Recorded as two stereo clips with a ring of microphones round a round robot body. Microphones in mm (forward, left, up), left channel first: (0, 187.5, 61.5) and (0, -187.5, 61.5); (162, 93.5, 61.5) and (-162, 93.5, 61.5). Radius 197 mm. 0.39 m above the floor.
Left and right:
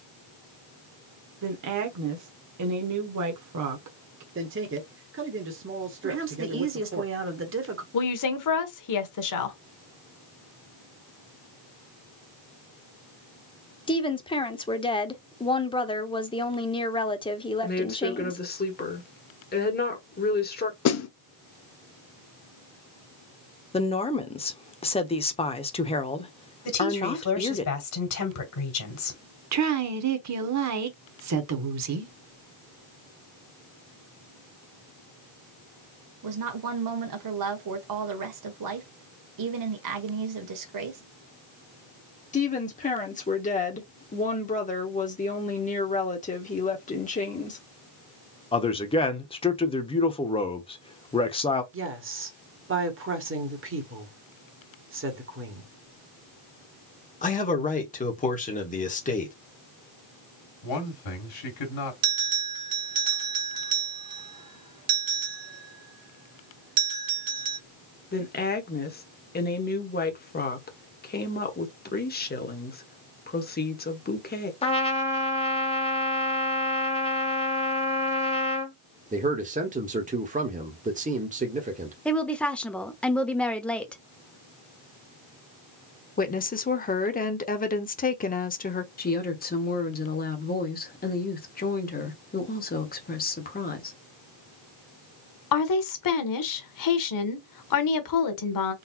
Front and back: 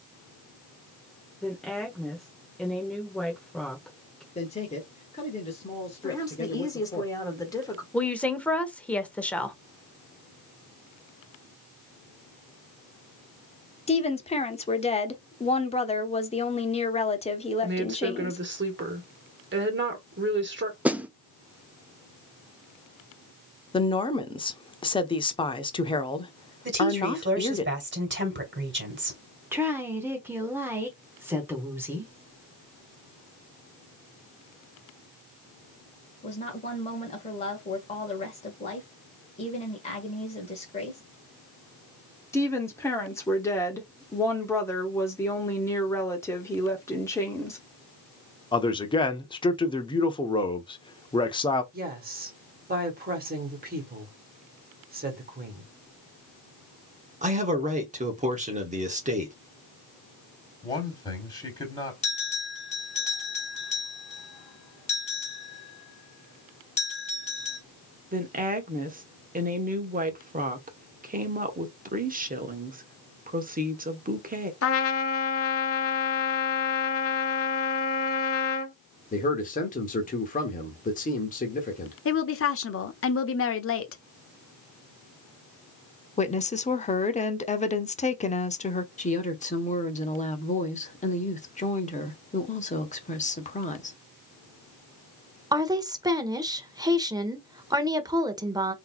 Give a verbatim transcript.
Then Agnes, in a new white frock. Then take it, cut it into small strips. Perhaps the easiest way out of the difficult. Will you sing for us? He asked the shell. Stephen's parents were dead. One brother was the only near relative he left in chains. They had spoken of the sleeper. It had not really struck. The Normans, said these spies to Harold, the tea tree flourishes best in temperate regions. Try it if you like, said the woozy. Was not one moment of her love worth all the rest of life, even in the agonies of disgrace? Stephen's parents were dead. One brother was the only near relative he left in chains. Others again, stripped of their beautiful robes, were exiled. Yes, by oppressing the people, said the queen. I have a right to a portion of the estate. One thing she could not. Then Agnes, in a new white frock, came up with three shillings, proceeds of bouquet. They heard a sentence or two from him that seemed significant. They will be fashionable, and will be married late. Witnesses were heard, and evidence taken as to her. She uttered some words in a loud voice, and the youth joined her, who also expressed surprise. Are they Spanish, Haitian, or Neapolitan bonds?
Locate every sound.
1.4 s a woman speaking: 90° right, 1.0 m
4.3 s a man speaking: 60° right, 1.0 m
6.0 s a woman speaking: 70° right, 1.2 m
7.9 s a woman speaking: 85° left, 1.3 m
13.9 s a woman speaking: 35° left, 0.9 m
17.6 s a woman speaking: 145° left, 1.7 m
20.9 s a snare drum: 95° left, 0.6 m
23.7 s a woman speaking: 45° left, 0.8 m
26.6 s a woman speaking: 130° left, 2 m
29.5 s a woman speaking: 100° right, 1.1 m
36.2 s a woman speaking: 70° right, 1.4 m
42.3 s a woman speaking: 65° left, 1.1 m
48.5 s a man speaking: 45° left, 0.8 m
51.7 s a woman speaking: 130° right, 1.7 m
57.2 s a man speaking: 135° left, 1.2 m
60.6 s a man speaking: 75° left, 2 m
62.0 s a bell: 70° right, 1.9 m
68.1 s a woman speaking: 135° left, 1.2 m
74.6 s a trumpet: 20° left, 1.1 m
79.1 s a man speaking: 40° right, 1.1 m
82.0 s a woman speaking: 5° left, 0.9 m
86.2 s a woman speaking: 45° left, 0.8 m
89.0 s a woman speaking: 45° left, 1.3 m
95.5 s a woman speaking: 105° left, 1.2 m